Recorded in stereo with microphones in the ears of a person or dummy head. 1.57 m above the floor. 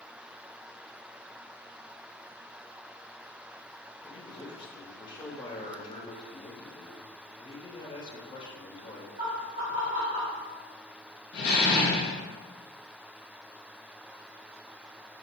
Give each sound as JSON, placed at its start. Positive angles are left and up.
{"t": 4.0, "sound": "a man speaking", "side_deg": 25, "distance_m": 0.9}
{"t": 9.2, "sound": "laughter", "side_deg": -40, "distance_m": 1.5}
{"t": 11.3, "sound": "a door slam", "side_deg": 60, "distance_m": 1.9}